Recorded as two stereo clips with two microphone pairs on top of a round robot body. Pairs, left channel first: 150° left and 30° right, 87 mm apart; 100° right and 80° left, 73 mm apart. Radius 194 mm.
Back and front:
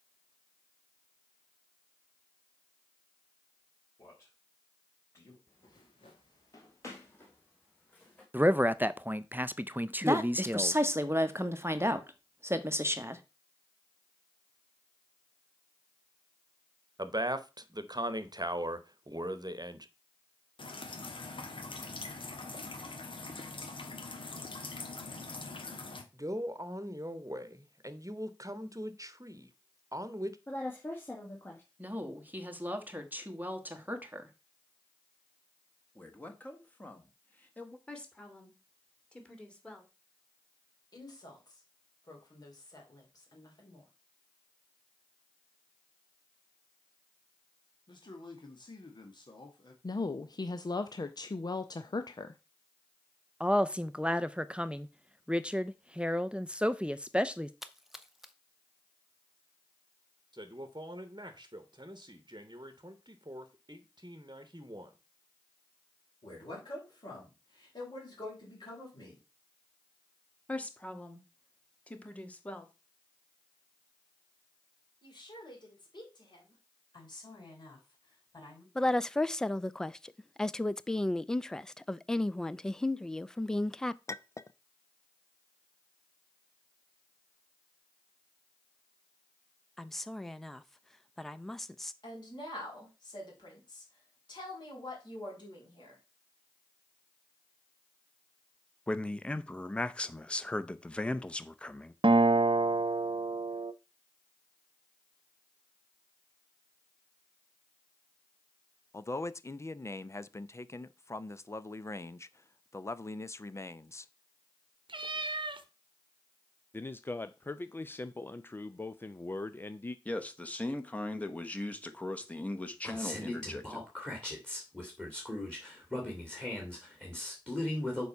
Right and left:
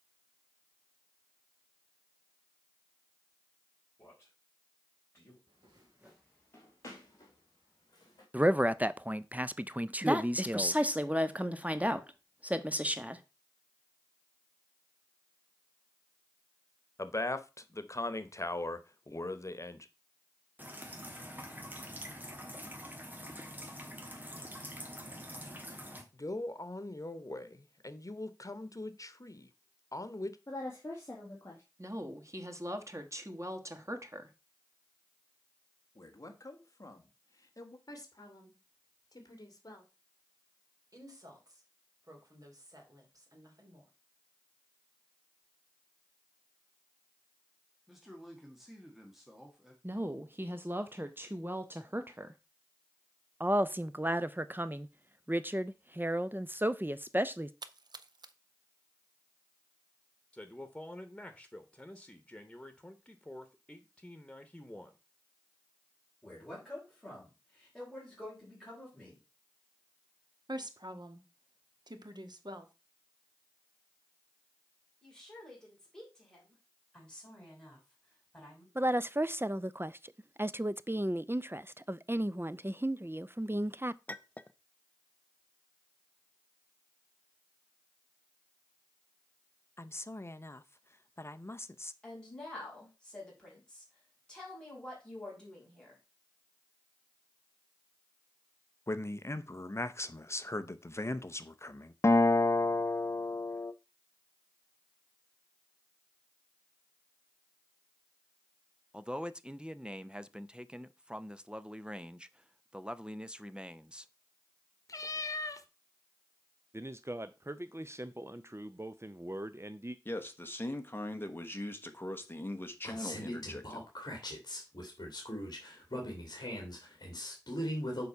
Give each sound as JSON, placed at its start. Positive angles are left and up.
{"t": 4.0, "sound": "a man speaking", "azimuth_deg": -160, "distance_m": 4.0}
{"t": 5.5, "sound": "footsteps", "azimuth_deg": 80, "distance_m": 1.1}
{"t": 8.3, "sound": "a man speaking", "azimuth_deg": 35, "distance_m": 0.6}
{"t": 10.0, "sound": "a woman speaking", "azimuth_deg": 25, "distance_m": 1.2}
{"t": 17.0, "sound": "a man speaking", "azimuth_deg": -60, "distance_m": 1.0}
{"t": 20.6, "sound": "dripping", "azimuth_deg": 145, "distance_m": 1.5}
{"t": 26.1, "sound": "a man speaking", "azimuth_deg": -70, "distance_m": 1.1}
{"t": 30.5, "sound": "a woman speaking", "azimuth_deg": -150, "distance_m": 2.0}
{"t": 31.8, "sound": "a woman speaking", "azimuth_deg": 40, "distance_m": 1.5}
{"t": 36.0, "sound": "a man speaking", "azimuth_deg": -140, "distance_m": 1.4}
{"t": 37.9, "sound": "a woman speaking", "azimuth_deg": -130, "distance_m": 2.5}
{"t": 40.9, "sound": "a woman speaking", "azimuth_deg": 115, "distance_m": 3.5}
{"t": 47.9, "sound": "a man speaking", "azimuth_deg": 165, "distance_m": 1.6}
{"t": 49.8, "sound": "a woman speaking", "azimuth_deg": 135, "distance_m": 0.7}
{"t": 53.4, "sound": "a woman speaking", "azimuth_deg": 50, "distance_m": 0.6}
{"t": 57.6, "sound": "a splash", "azimuth_deg": 60, "distance_m": 0.5}
{"t": 60.3, "sound": "a man speaking", "azimuth_deg": -20, "distance_m": 1.1}
{"t": 66.2, "sound": "a man speaking", "azimuth_deg": 175, "distance_m": 4.0}
{"t": 70.5, "sound": "a woman speaking", "azimuth_deg": 80, "distance_m": 1.4}
{"t": 75.0, "sound": "a woman speaking", "azimuth_deg": 180, "distance_m": 4.5}
{"t": 76.9, "sound": "a woman speaking", "azimuth_deg": -175, "distance_m": 5.5}
{"t": 78.8, "sound": "a woman speaking", "azimuth_deg": 85, "distance_m": 0.6}
{"t": 84.1, "sound": "a clink", "azimuth_deg": -165, "distance_m": 0.6}
{"t": 89.8, "sound": "a woman speaking", "azimuth_deg": -135, "distance_m": 0.8}
{"t": 92.0, "sound": "a woman speaking", "azimuth_deg": 180, "distance_m": 4.5}
{"t": 98.9, "sound": "a man speaking", "azimuth_deg": -140, "distance_m": 0.8}
{"t": 102.0, "sound": "a guitar", "azimuth_deg": -45, "distance_m": 0.6}
{"t": 108.9, "sound": "a man speaking", "azimuth_deg": 145, "distance_m": 0.7}
{"t": 114.9, "sound": "a cat meowing", "azimuth_deg": -55, "distance_m": 0.8}
{"t": 116.7, "sound": "a man speaking", "azimuth_deg": 105, "distance_m": 0.7}
{"t": 120.0, "sound": "a man speaking", "azimuth_deg": -150, "distance_m": 1.4}
{"t": 122.8, "sound": "a man speaking", "azimuth_deg": -130, "distance_m": 2.5}